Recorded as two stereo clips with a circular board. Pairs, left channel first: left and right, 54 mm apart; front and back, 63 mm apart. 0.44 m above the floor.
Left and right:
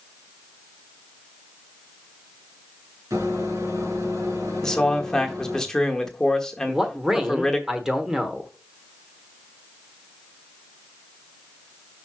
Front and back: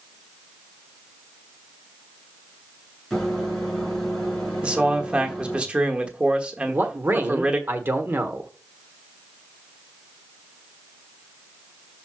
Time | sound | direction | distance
3.1 | a microwave | 90° right | 4.5 m
4.6 | a man speaking | 150° left | 1.0 m
6.7 | a man speaking | 165° right | 1.1 m